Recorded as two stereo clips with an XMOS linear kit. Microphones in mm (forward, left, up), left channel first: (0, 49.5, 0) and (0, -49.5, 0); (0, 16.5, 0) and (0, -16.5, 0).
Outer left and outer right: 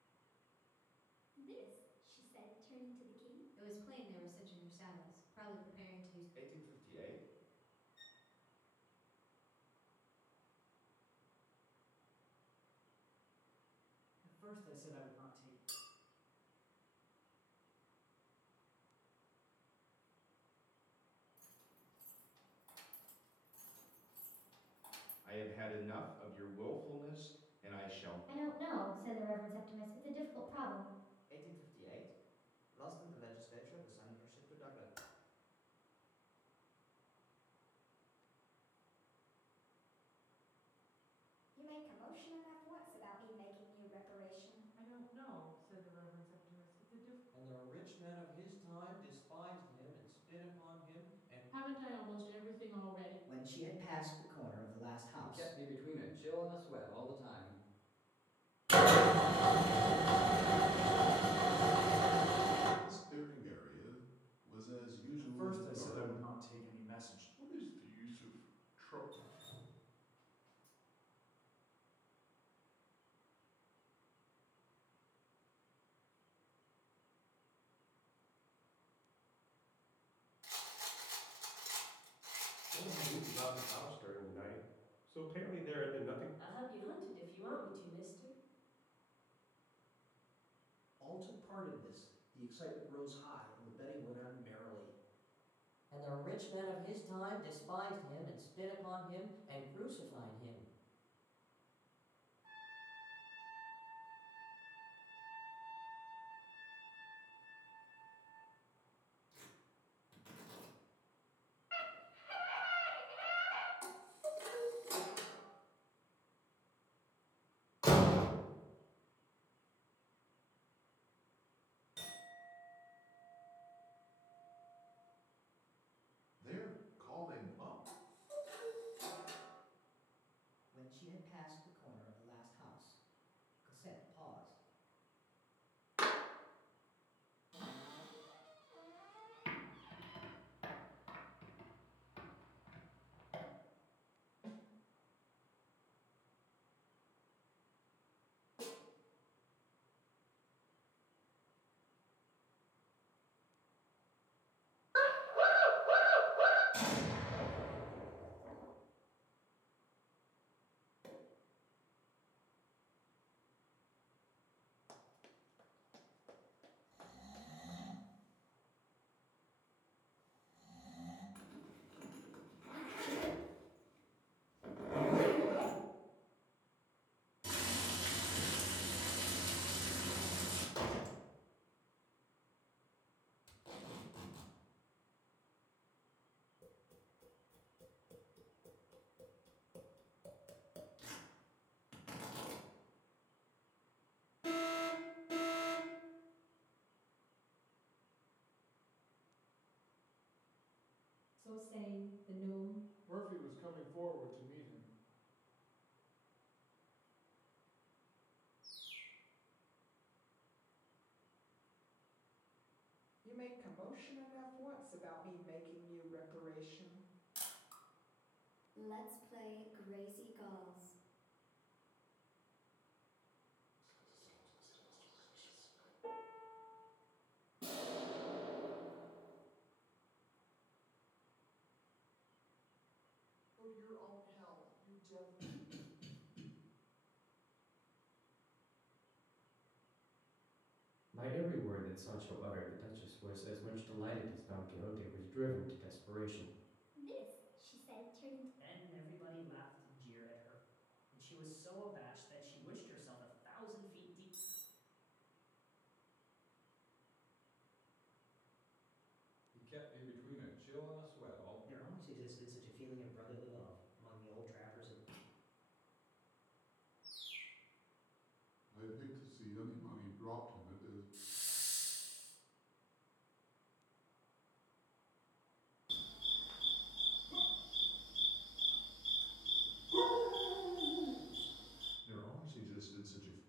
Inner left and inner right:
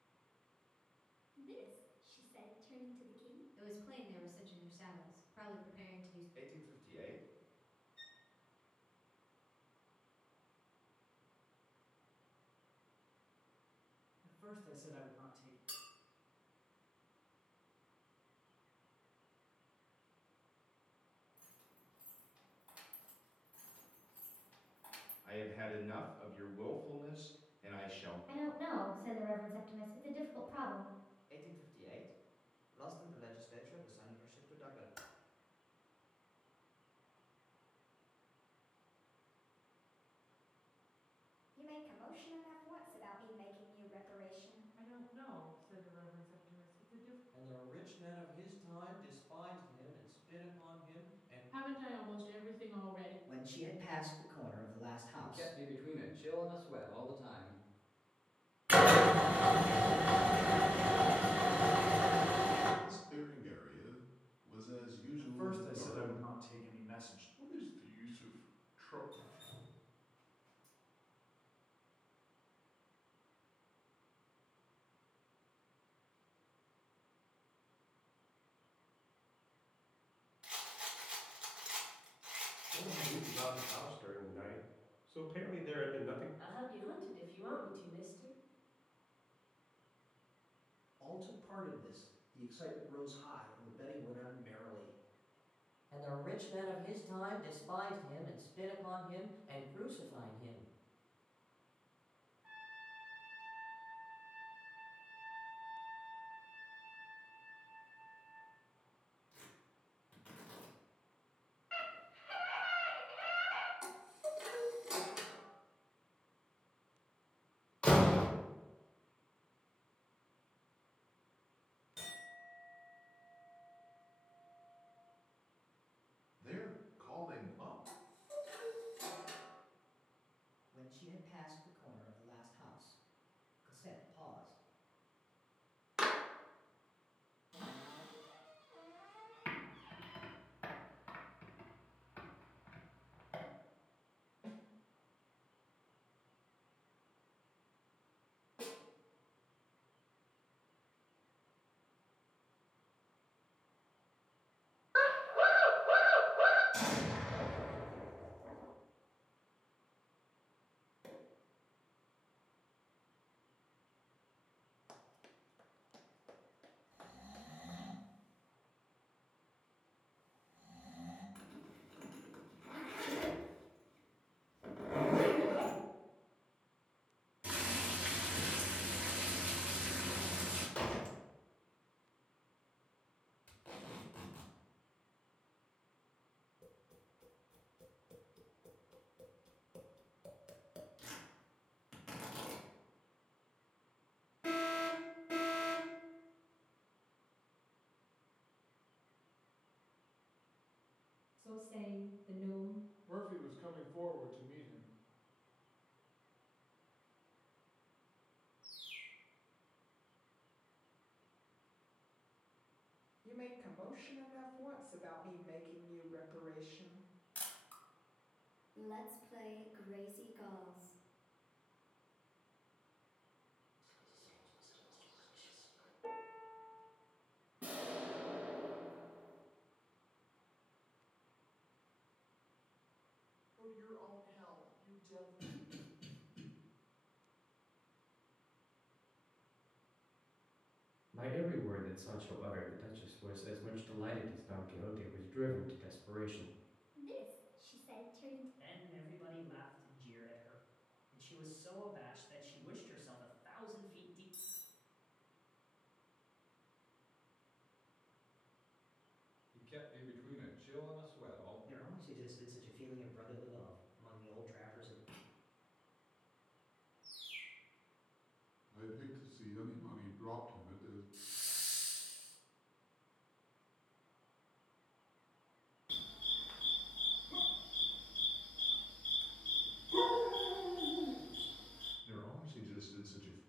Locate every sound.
1.4 s a woman speaking: 10° right (ahead or behind), 1.0 m
3.6 s a woman speaking: 25° left (ahead or behind), 1.9 m
6.3 s a man speaking: 15° left (ahead or behind), 1.0 m
8.0 s a violin: 25° left (ahead or behind), 1.5 m
14.2 s a man speaking: 15° right (ahead or behind), 1.2 m
15.7 s a clink: 50° right (ahead or behind), 1.1 m
21.4 s keys jangling: 40° right (ahead or behind), 0.9 m
23.5 s keys jangling: 55° left (ahead or behind), 1.5 m
25.2 s a man speaking: 15° left (ahead or behind), 0.8 m
28.3 s a woman speaking: 55° right (ahead or behind), 1.5 m
31.3 s a man speaking: 25° left (ahead or behind), 0.8 m
35.0 s typing on a keyboard: centre (ahead or behind), 0.8 m
41.5 s a woman speaking: 40° left (ahead or behind), 2.0 m
44.8 s a woman speaking: 5° left (ahead or behind), 1.2 m
47.3 s a man speaking: 15° right (ahead or behind), 1.3 m
51.5 s a woman speaking: 50° right (ahead or behind), 1.3 m
53.3 s a man speaking: 25° left (ahead or behind), 1.9 m
55.2 s a man speaking: 25° left (ahead or behind), 1.1 m
58.7 s a drill: 60° right (ahead or behind), 1.3 m
62.8 s a man speaking: 35° left (ahead or behind), 1.6 m
65.2 s a man speaking: 35° left (ahead or behind), 1.0 m
67.4 s a man speaking: 10° left (ahead or behind), 0.9 m
69.1 s dripping: 10° left (ahead or behind), 1.9 m
80.4 s a rattle: 25° right (ahead or behind), 0.9 m
82.7 s a man speaking: 20° left (ahead or behind), 0.8 m
86.4 s a woman speaking: 40° left (ahead or behind), 1.7 m
91.0 s a man speaking: 25° left (ahead or behind), 1.9 m
95.9 s a man speaking: 40° left (ahead or behind), 1.2 m
102.4 s a trumpet: 35° right (ahead or behind), 1.2 m
109.3 s tearing paper: 50° left (ahead or behind), 1.9 m
111.7 s a scream: 20° left (ahead or behind), 1.2 m
113.8 s a chime: 25° right (ahead or behind), 0.6 m
117.8 s a door slam: 35° left (ahead or behind), 0.9 m
122.0 s a clink: 5° right (ahead or behind), 1.1 m
126.4 s a man speaking: 35° right (ahead or behind), 0.9 m
127.8 s a chime: 25° left (ahead or behind), 1.4 m
130.7 s a man speaking: 10° right (ahead or behind), 1.3 m
136.0 s a clap: 15° right (ahead or behind), 0.6 m
137.5 s a cupboard door: 5° right (ahead or behind), 1.5 m
139.4 s typing on a keyboard: 80° left, 0.7 m
144.4 s a snare drum: 5° left (ahead or behind), 1.0 m
148.6 s a snare drum: 40° left (ahead or behind), 0.9 m
154.9 s a scream: 40° right (ahead or behind), 1.1 m
156.7 s an explosion: 15° left (ahead or behind), 0.8 m
161.0 s a pop: 5° left (ahead or behind), 0.8 m
164.9 s running footsteps: 25° right (ahead or behind), 0.5 m; by 167.8 s 40° left (ahead or behind), 1.7 m
166.9 s snoring: 75° right (ahead or behind), 0.8 m
171.3 s a zipper: 5° left (ahead or behind), 1.1 m
177.4 s boiling: 50° right (ahead or behind), 1.1 m
180.8 s a door slam: 40° left (ahead or behind), 0.8 m
183.5 s tape being pulled: 50° left (ahead or behind), 0.8 m
186.6 s tapping: 25° right (ahead or behind), 0.5 m
191.0 s tearing paper: 10° left (ahead or behind), 1.0 m
194.4 s an alarm: 55° left (ahead or behind), 1.9 m
201.4 s a woman speaking: 30° right (ahead or behind), 1.3 m
203.1 s a man speaking: 35° right (ahead or behind), 1.2 m
208.6 s a bird: 40° right (ahead or behind), 0.6 m
213.2 s a woman speaking: 15° right (ahead or behind), 1.3 m
217.3 s a camera shutter: 55° left (ahead or behind), 0.6 m
218.8 s a woman speaking: 5° left (ahead or behind), 1.6 m
223.8 s whispering: 20° right (ahead or behind), 1.4 m
226.0 s a piano: 40° left (ahead or behind), 1.2 m
227.6 s an explosion: 55° right (ahead or behind), 0.6 m
233.6 s a woman speaking: 35° left (ahead or behind), 1.8 m
235.4 s a cough: 10° left (ahead or behind), 1.8 m
241.1 s a man speaking: 30° right (ahead or behind), 1.0 m
246.9 s a woman speaking: 5° left (ahead or behind), 1.6 m
248.6 s a man speaking: 25° left (ahead or behind), 1.3 m
254.3 s cutlery clinking: 20° left (ahead or behind), 1.7 m
259.5 s a man speaking: 20° left (ahead or behind), 1.1 m
261.7 s a man speaking: 25° left (ahead or behind), 2.0 m
265.1 s writing: 45° left (ahead or behind), 1.7 m
267.0 s a bird: 10° right (ahead or behind), 1.5 m
268.7 s a man speaking: 30° left (ahead or behind), 1.2 m
271.1 s a hiss: 20° left (ahead or behind), 1.9 m
275.9 s a dog barking: 50° left (ahead or behind), 1.1 m
282.1 s a man speaking: 40° left (ahead or behind), 1.3 m